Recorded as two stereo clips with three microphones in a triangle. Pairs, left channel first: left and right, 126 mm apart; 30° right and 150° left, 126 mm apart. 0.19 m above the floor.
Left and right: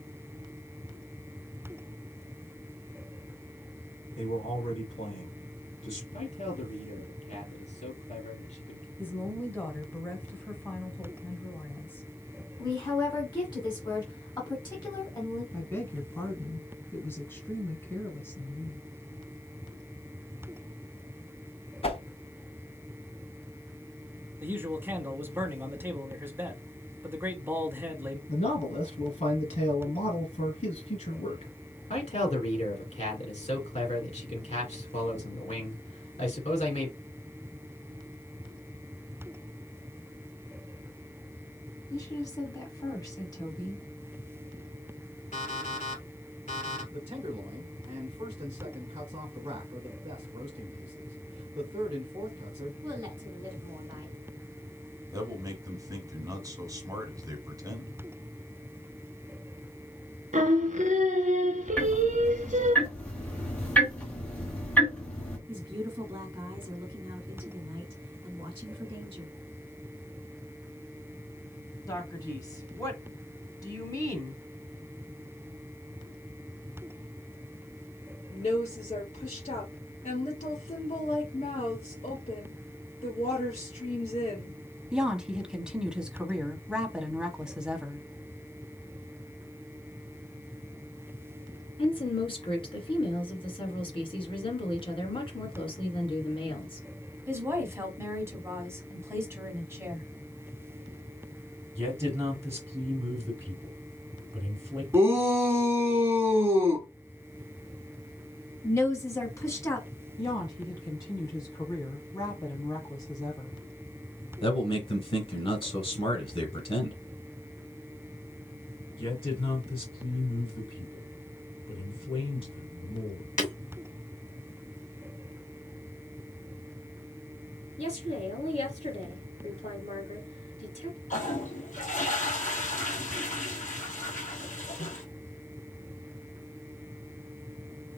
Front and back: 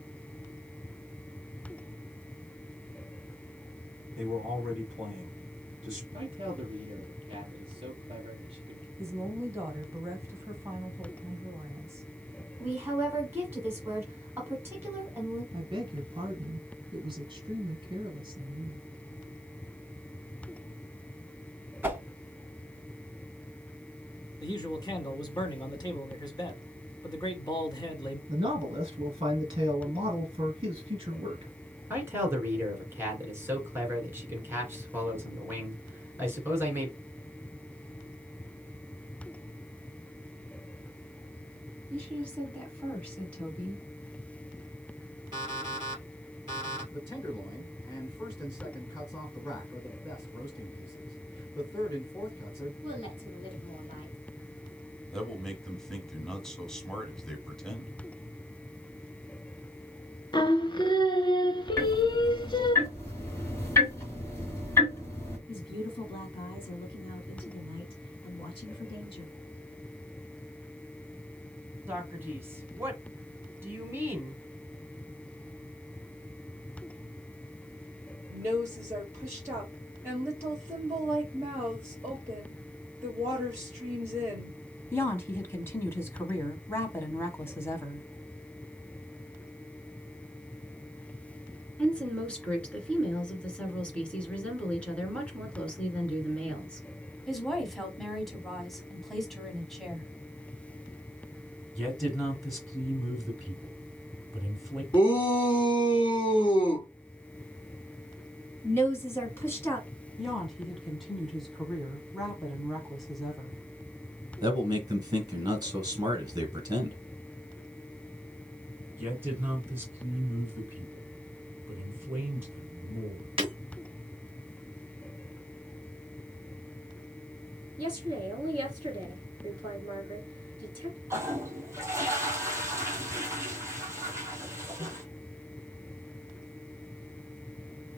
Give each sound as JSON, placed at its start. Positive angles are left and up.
{"t": 4.2, "sound": "a man speaking", "azimuth_deg": 60, "distance_m": 2.5}
{"t": 6.1, "sound": "a man speaking", "azimuth_deg": 110, "distance_m": 2.5}
{"t": 9.0, "sound": "a woman speaking", "azimuth_deg": 135, "distance_m": 1.2}
{"t": 12.6, "sound": "a woman speaking", "azimuth_deg": 95, "distance_m": 1.3}
{"t": 15.5, "sound": "a woman speaking", "azimuth_deg": 150, "distance_m": 1.2}
{"t": 21.8, "sound": "a whoosh", "azimuth_deg": 80, "distance_m": 0.8}
{"t": 24.4, "sound": "a man speaking", "azimuth_deg": -30, "distance_m": 1.1}
{"t": 28.3, "sound": "a man speaking", "azimuth_deg": 105, "distance_m": 2.5}
{"t": 31.9, "sound": "a man speaking", "azimuth_deg": 80, "distance_m": 2.0}
{"t": 41.9, "sound": "a woman speaking", "azimuth_deg": 45, "distance_m": 2.0}
{"t": 45.3, "sound": "an alarm clock", "azimuth_deg": 95, "distance_m": 2.5}
{"t": 46.9, "sound": "a man speaking", "azimuth_deg": -95, "distance_m": 1.3}
{"t": 52.8, "sound": "a woman speaking", "azimuth_deg": -30, "distance_m": 1.9}
{"t": 55.1, "sound": "a man speaking", "azimuth_deg": -110, "distance_m": 1.1}
{"t": 60.3, "sound": "singing", "azimuth_deg": -85, "distance_m": 0.5}
{"t": 61.8, "sound": "ticking", "azimuth_deg": 20, "distance_m": 1.8}
{"t": 65.5, "sound": "a woman speaking", "azimuth_deg": -50, "distance_m": 1.7}
{"t": 71.9, "sound": "a man speaking", "azimuth_deg": 100, "distance_m": 1.2}
{"t": 78.3, "sound": "a woman speaking", "azimuth_deg": 85, "distance_m": 2.5}
{"t": 84.9, "sound": "a woman speaking", "azimuth_deg": -15, "distance_m": 1.0}
{"t": 91.8, "sound": "a woman speaking", "azimuth_deg": 50, "distance_m": 1.8}
{"t": 97.3, "sound": "a woman speaking", "azimuth_deg": -115, "distance_m": 1.4}
{"t": 101.8, "sound": "a man speaking", "azimuth_deg": -110, "distance_m": 1.4}
{"t": 104.9, "sound": "a shout", "azimuth_deg": -35, "distance_m": 1.4}
{"t": 108.6, "sound": "a woman speaking", "azimuth_deg": 30, "distance_m": 1.5}
{"t": 110.2, "sound": "a woman speaking", "azimuth_deg": 60, "distance_m": 1.1}
{"t": 114.4, "sound": "a man speaking", "azimuth_deg": 105, "distance_m": 1.7}
{"t": 119.0, "sound": "a man speaking", "azimuth_deg": 85, "distance_m": 2.0}
{"t": 123.4, "sound": "breaking glass", "azimuth_deg": 105, "distance_m": 1.2}
{"t": 127.8, "sound": "a woman speaking", "azimuth_deg": 100, "distance_m": 2.5}
{"t": 131.1, "sound": "a toilet flushing", "azimuth_deg": 80, "distance_m": 1.1}